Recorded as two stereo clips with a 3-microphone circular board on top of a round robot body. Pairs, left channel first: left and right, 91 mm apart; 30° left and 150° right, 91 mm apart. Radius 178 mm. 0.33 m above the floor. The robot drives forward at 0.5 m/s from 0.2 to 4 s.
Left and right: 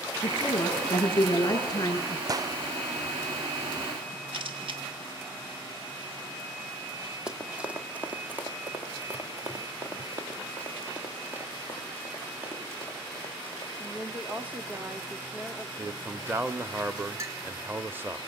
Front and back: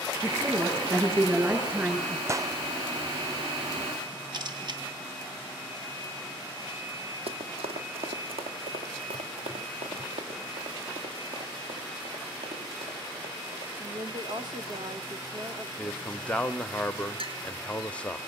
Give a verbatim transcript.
I feel like it has been a lifetime. And then they also died to care of. They have come down the harbor and held us up.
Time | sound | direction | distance
0.2 | a woman speaking | 135° left | 7 m
2.3 | a gunshot | 110° right | 0.5 m
4.3 | a camera shutter | 115° right | 2.5 m
7.3 | running footsteps | 170° right | 1.3 m
13.8 | a woman speaking | 160° right | 1.3 m
15.8 | a man speaking | 40° right | 1.2 m
17.2 | a clink | 145° right | 1.7 m